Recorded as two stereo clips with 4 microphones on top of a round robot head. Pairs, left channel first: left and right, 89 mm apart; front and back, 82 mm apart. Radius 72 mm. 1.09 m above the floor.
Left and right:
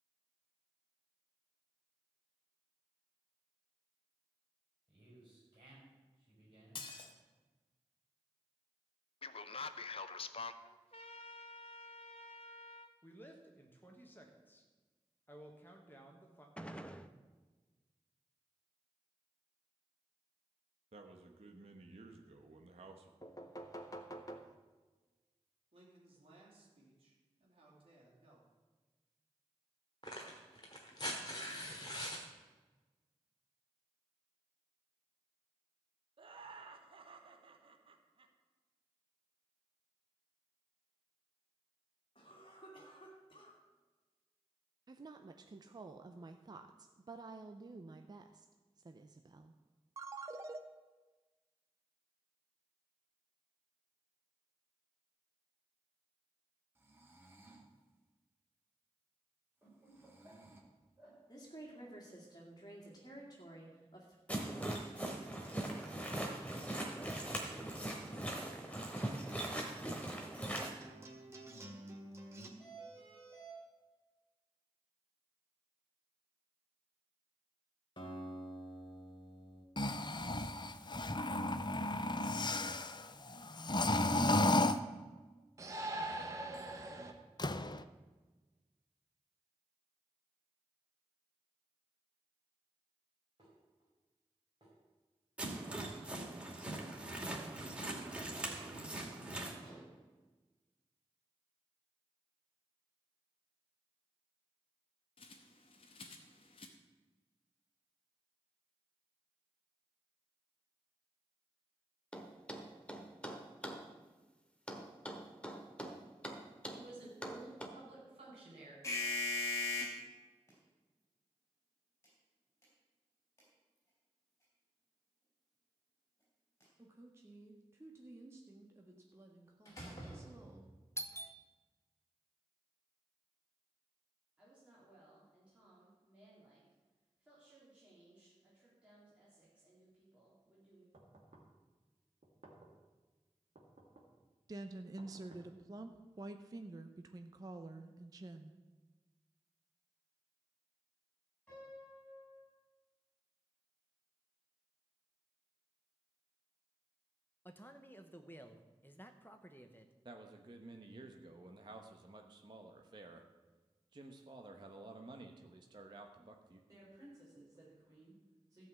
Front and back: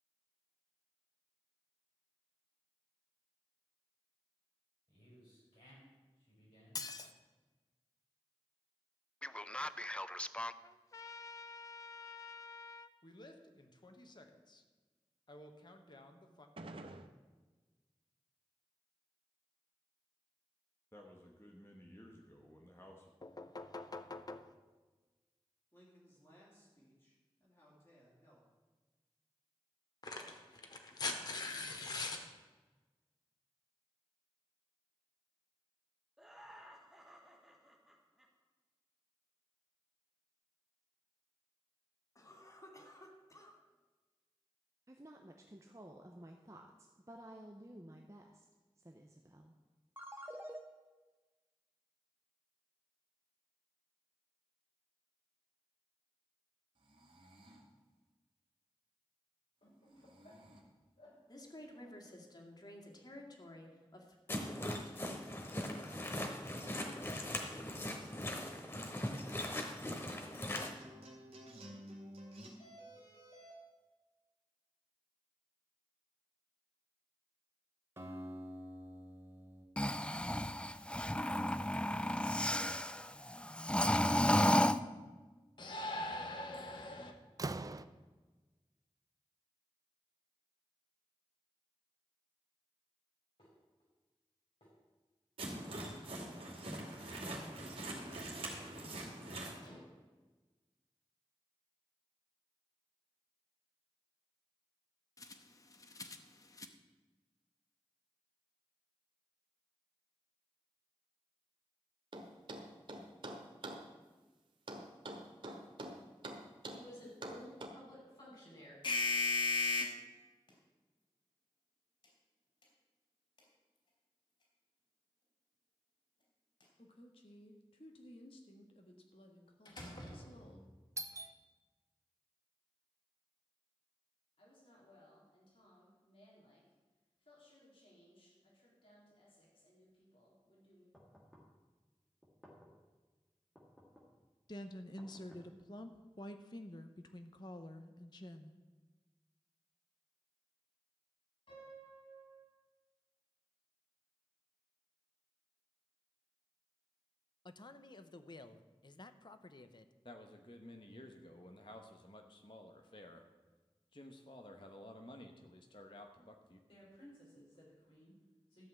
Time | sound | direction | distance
4.9 | a man speaking | 40° right | 6 m
6.8 | dishes clattering | 45° left | 0.8 m
9.2 | a man speaking | 75° left | 0.6 m
10.6 | a trumpet | 45° left | 0.6 m
13.0 | a woman speaking | 20° left | 1.5 m
16.6 | a gunshot | 170° left | 0.7 m
20.9 | a man speaking | 70° right | 1.0 m
23.2 | knocking | 40° left | 0.7 m
25.7 | a man speaking | 65° right | 3.5 m
30.0 | tearing paper | 30° left | 1.2 m
36.2 | laughter | 95° right | 1.2 m
42.1 | a cough | 50° left | 2.5 m
44.9 | a woman speaking | 125° right | 0.6 m
50.0 | a ringtone | 115° right | 0.6 m
56.8 | snoring | 155° right | 1.9 m
59.6 | laughter | 10° right | 5.5 m
61.3 | a woman speaking | 35° left | 2 m
64.3 | a rattle | 20° left | 0.9 m
70.8 | a guitar | 150° right | 1.6 m
72.6 | a doorbell | 15° right | 6 m
78.0 | a guitar | 120° left | 2.5 m
79.8 | snoring | 75° left | 0.5 m
85.6 | a shout | 30° right | 1.3 m
87.4 | a door slam | 130° left | 0.5 m
93.4 | dishes clattering | 35° right | 4.5 m
95.4 | a rattle | 165° right | 2.5 m
99.6 | dishes clattering | 25° left | 3.5 m
105.2 | a bird | 45° left | 0.8 m
112.1 | a thud | 165° left | 1.2 m
116.7 | a woman speaking | 55° right | 4.5 m
118.8 | an alarm | 25° left | 1.2 m
120.5 | chopping | 20° left | 4 m
126.8 | a woman speaking | 20° right | 1.5 m
129.7 | a door slam | 25° left | 2 m
131.0 | a doorbell | 140° left | 0.9 m
134.4 | a woman speaking | 10° right | 3.5 m
140.9 | knocking | 90° right | 1.8 m
144.5 | a woman speaking | 40° right | 0.8 m
151.5 | a piano | 10° left | 6 m
157.4 | a man speaking | 20° left | 0.8 m
160.1 | a man speaking | 40° right | 1.0 m
166.7 | a woman speaking | 30° right | 5 m